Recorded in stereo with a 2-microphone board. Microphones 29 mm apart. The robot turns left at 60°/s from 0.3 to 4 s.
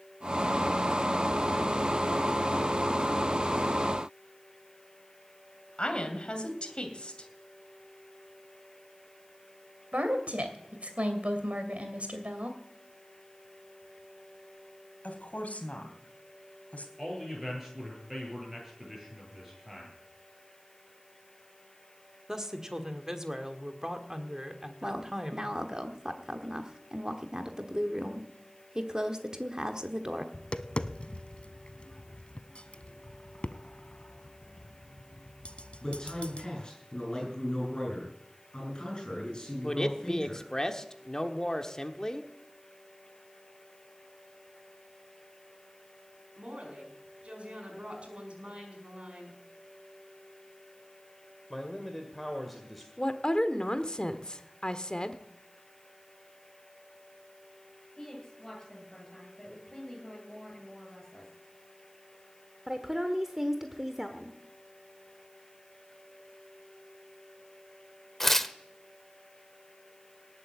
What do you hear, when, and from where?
5.8 s a woman speaking: 35° left (ahead or behind), 2.5 m
9.9 s a woman speaking: 55° right (ahead or behind), 2.5 m
15.0 s a woman speaking: 65° left (ahead or behind), 3 m
17.0 s a man speaking: 15° right (ahead or behind), 10 m
22.3 s a woman speaking: 20° right (ahead or behind), 1.4 m
24.8 s a woman speaking: 30° right (ahead or behind), 1.1 m
30.3 s tapping: 50° left (ahead or behind), 0.7 m
35.8 s a man speaking: 20° left (ahead or behind), 7 m
39.6 s a man speaking: 25° left (ahead or behind), 1.2 m
46.4 s a woman speaking: 40° right (ahead or behind), 5 m
51.5 s a man speaking: centre (ahead or behind), 1.8 m
53.0 s a woman speaking: 30° left (ahead or behind), 1.2 m
58.0 s a woman speaking: 15° left (ahead or behind), 9 m
62.7 s a woman speaking: 15° right (ahead or behind), 1.0 m
68.2 s tearing paper: 15° left (ahead or behind), 0.7 m